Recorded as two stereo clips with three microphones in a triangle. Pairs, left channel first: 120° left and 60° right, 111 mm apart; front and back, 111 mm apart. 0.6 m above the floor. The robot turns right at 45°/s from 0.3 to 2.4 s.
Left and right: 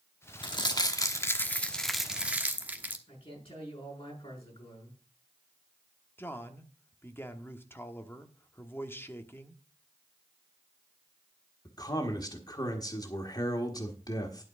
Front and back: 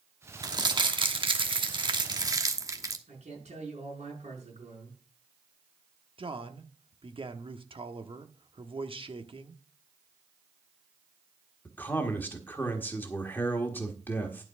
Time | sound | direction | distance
0.4 | crumpling | 140° left | 0.9 m
3.1 | a man speaking | 160° left | 5.5 m
6.2 | a man speaking | 175° right | 1.0 m
11.7 | a man speaking | 70° left | 1.4 m